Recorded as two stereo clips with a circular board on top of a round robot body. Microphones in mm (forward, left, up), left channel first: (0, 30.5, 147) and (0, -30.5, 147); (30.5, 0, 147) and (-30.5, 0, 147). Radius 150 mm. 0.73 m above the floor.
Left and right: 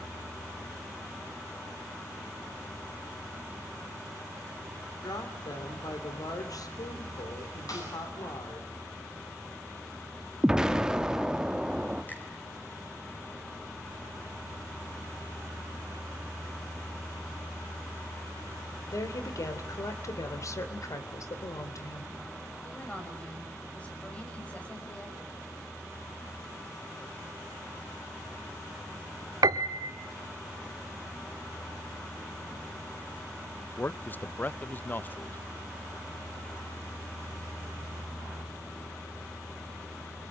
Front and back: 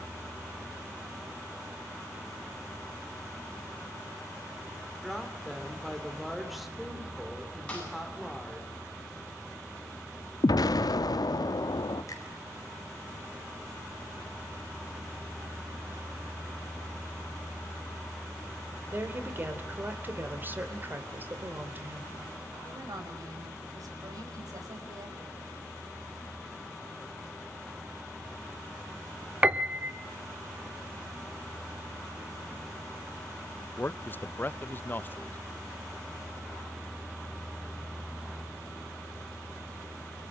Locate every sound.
5.0 s a woman speaking: 90° left, 3.5 m
7.7 s a snare drum: 70° left, 8.5 m
10.4 s an explosion: 10° right, 0.9 m
12.1 s a finger snap: 30° left, 5 m
18.9 s a woman speaking: 125° left, 3 m
22.6 s a woman speaking: 160° left, 6 m
29.4 s a piano: 110° right, 0.6 m
33.8 s a man speaking: 45° left, 0.5 m